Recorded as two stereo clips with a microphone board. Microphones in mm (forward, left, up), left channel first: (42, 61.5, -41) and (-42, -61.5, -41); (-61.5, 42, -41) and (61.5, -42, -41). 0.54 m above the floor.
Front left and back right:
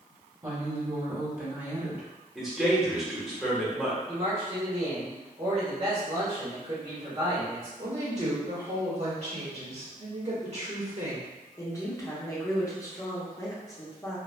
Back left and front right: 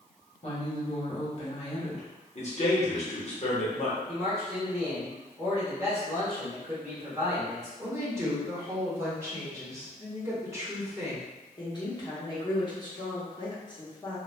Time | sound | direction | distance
0.4 | a woman speaking | 165° left | 1.1 m
2.4 | a man speaking | 145° left | 1.0 m
4.1 | a man speaking | 100° right | 1.8 m
7.8 | a woman speaking | 100° right | 1.3 m
11.6 | a woman speaking | 105° left | 0.7 m